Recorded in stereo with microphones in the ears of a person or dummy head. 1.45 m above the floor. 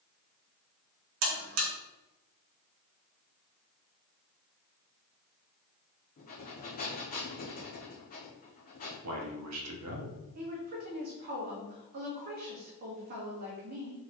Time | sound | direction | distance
1.2 | a buzzer | 70° right (ahead or behind) | 1.5 m
6.2 | breathing | 45° left (ahead or behind) | 1.0 m
9.0 | a man speaking | 80° right | 1.2 m
10.3 | a woman speaking | 45° right (ahead or behind) | 1.5 m